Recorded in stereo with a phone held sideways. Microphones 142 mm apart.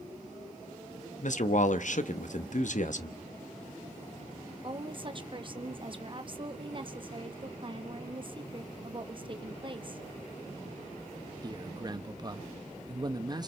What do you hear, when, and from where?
1.2 s a man speaking: 60° left (ahead or behind), 0.8 m
4.6 s a woman speaking: 35° right (ahead or behind), 1.1 m
11.4 s a man speaking: 30° right (ahead or behind), 0.7 m